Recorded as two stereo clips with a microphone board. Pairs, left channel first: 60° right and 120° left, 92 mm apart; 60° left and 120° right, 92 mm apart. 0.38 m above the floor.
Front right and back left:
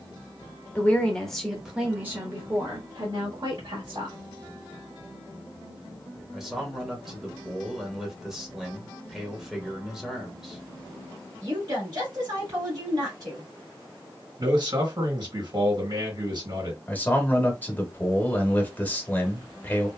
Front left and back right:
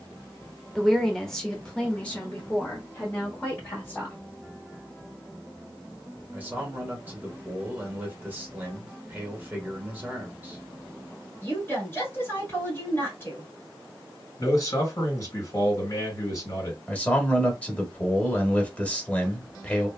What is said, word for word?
The weariness she had plainly shown before had now quite passed off. I saw him run up to the pool and lift the slim, pale figure in his arms. You've done just as I told you not to. No sufferings befall the man who is not it. I saw him run up to the pool and lift the slim, pale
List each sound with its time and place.
0.8 s a woman speaking: 30° right, 1.0 m; by 4.2 s 125° left, 1.7 m
6.3 s a man speaking: 160° right, 1.4 m
11.4 s a woman speaking: 115° left, 1.7 m
14.4 s a man speaking: 100° left, 2.5 m
16.9 s a man speaking: 5° right, 1.0 m